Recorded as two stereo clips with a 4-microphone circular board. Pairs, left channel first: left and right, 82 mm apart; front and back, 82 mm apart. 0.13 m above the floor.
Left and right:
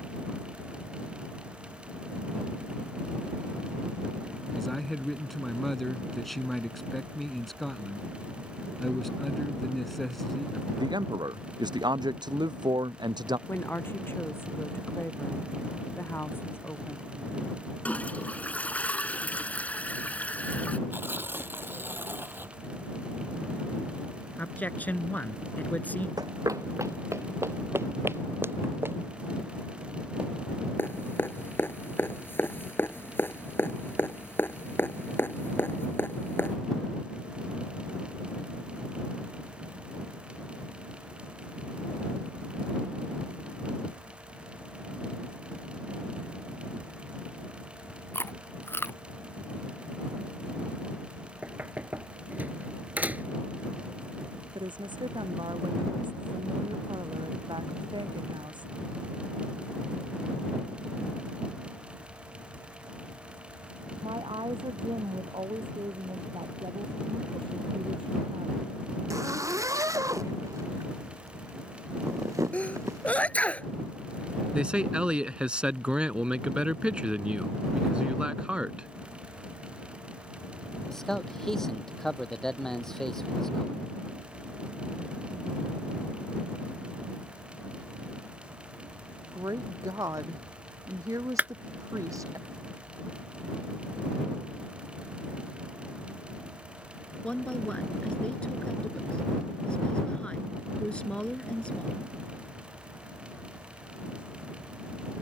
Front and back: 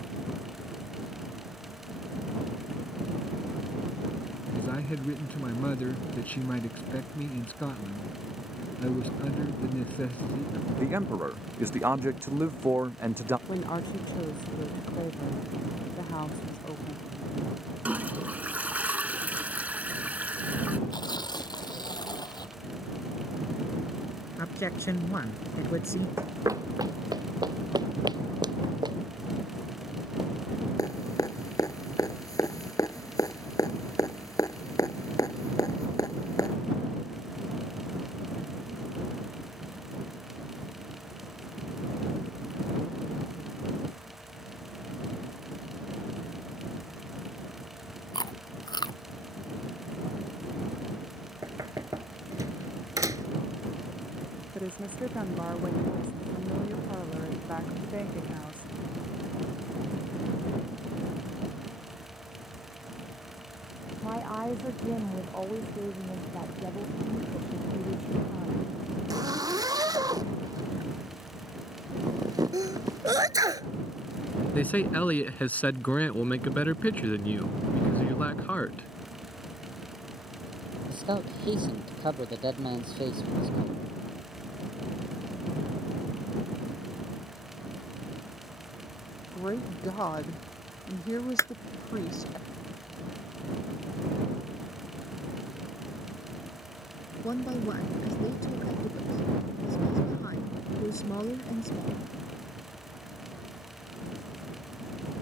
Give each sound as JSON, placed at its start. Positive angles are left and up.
{"t": 4.5, "sound": "a man speaking", "azimuth_deg": 10}
{"t": 10.8, "sound": "a man speaking", "azimuth_deg": -120}
{"t": 13.5, "sound": "a woman speaking", "azimuth_deg": 25}
{"t": 17.9, "sound": "a toilet flushing", "azimuth_deg": 135}
{"t": 20.9, "sound": "tearing paper", "azimuth_deg": -25}
{"t": 24.4, "sound": "a man speaking", "azimuth_deg": 30}
{"t": 26.2, "sound": "running footsteps", "azimuth_deg": -125}
{"t": 30.8, "sound": "dripping", "azimuth_deg": 30}
{"t": 48.1, "sound": "chewing", "azimuth_deg": 30}
{"t": 51.4, "sound": "knocking", "azimuth_deg": -155}
{"t": 54.5, "sound": "a woman speaking", "azimuth_deg": -110}
{"t": 64.0, "sound": "a woman speaking", "azimuth_deg": -95}
{"t": 69.1, "sound": "a zipper", "azimuth_deg": -140}
{"t": 72.5, "sound": "a sneeze", "azimuth_deg": 160}
{"t": 74.5, "sound": "a man speaking", "azimuth_deg": -30}
{"t": 80.9, "sound": "a man speaking", "azimuth_deg": 175}
{"t": 89.3, "sound": "a woman speaking", "azimuth_deg": -40}
{"t": 91.4, "sound": "a clap", "azimuth_deg": -25}
{"t": 97.2, "sound": "a woman speaking", "azimuth_deg": 20}